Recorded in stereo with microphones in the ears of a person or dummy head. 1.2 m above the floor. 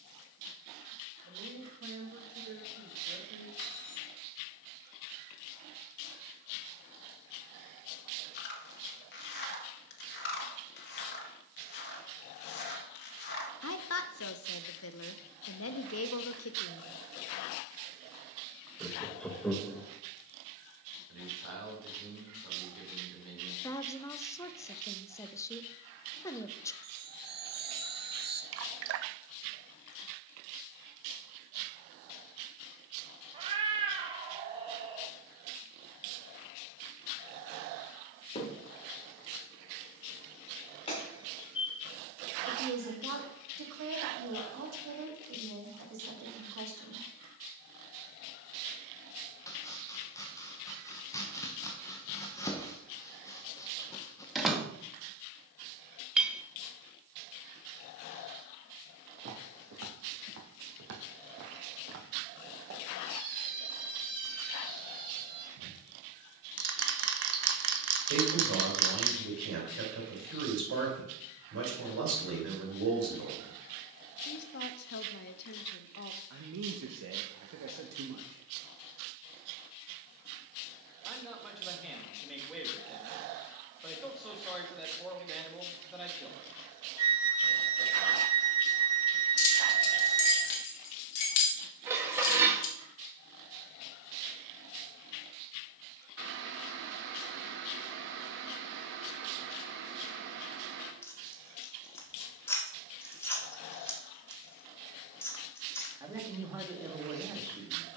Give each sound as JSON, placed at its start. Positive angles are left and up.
{"t": 1.2, "sound": "a woman speaking", "side_deg": -60, "distance_m": 1.9}
{"t": 3.6, "sound": "cutlery clinking", "side_deg": 65, "distance_m": 1.5}
{"t": 8.4, "sound": "a zipper", "side_deg": 55, "distance_m": 1.4}
{"t": 13.6, "sound": "a woman speaking", "side_deg": 65, "distance_m": 0.7}
{"t": 18.8, "sound": "laughter", "side_deg": 5, "distance_m": 1.2}
{"t": 21.1, "sound": "a man speaking", "side_deg": -80, "distance_m": 4.5}
{"t": 23.6, "sound": "a woman speaking", "side_deg": 15, "distance_m": 0.6}
{"t": 26.8, "sound": "a chime", "side_deg": -50, "distance_m": 0.5}
{"t": 28.5, "sound": "dripping", "side_deg": -65, "distance_m": 0.5}
{"t": 33.3, "sound": "a cat meowing", "side_deg": -30, "distance_m": 1.5}
{"t": 38.4, "sound": "a crack", "side_deg": 30, "distance_m": 1.5}
{"t": 42.5, "sound": "a woman speaking", "side_deg": -80, "distance_m": 2.5}
{"t": 49.5, "sound": "chopping", "side_deg": 15, "distance_m": 1.0}
{"t": 54.4, "sound": "a door slam", "side_deg": 0, "distance_m": 1.2}
{"t": 56.2, "sound": "a clink", "side_deg": -5, "distance_m": 0.7}
{"t": 59.2, "sound": "footsteps", "side_deg": -55, "distance_m": 2.5}
{"t": 63.0, "sound": "a squeak", "side_deg": -65, "distance_m": 2.0}
{"t": 65.6, "sound": "ticking", "side_deg": -65, "distance_m": 1.1}
{"t": 68.1, "sound": "a man speaking", "side_deg": -80, "distance_m": 4.0}
{"t": 74.2, "sound": "a woman speaking", "side_deg": 60, "distance_m": 0.8}
{"t": 76.3, "sound": "a man speaking", "side_deg": -85, "distance_m": 1.0}
{"t": 81.0, "sound": "a man speaking", "side_deg": -5, "distance_m": 1.9}
{"t": 87.0, "sound": "a flute", "side_deg": -70, "distance_m": 1.4}
{"t": 89.4, "sound": "keys jangling", "side_deg": 75, "distance_m": 1.3}
{"t": 91.9, "sound": "dishes clattering", "side_deg": -10, "distance_m": 1.1}
{"t": 96.2, "sound": "boiling", "side_deg": -65, "distance_m": 1.2}
{"t": 101.0, "sound": "tearing paper", "side_deg": 10, "distance_m": 1.6}
{"t": 106.0, "sound": "a man speaking", "side_deg": -15, "distance_m": 1.6}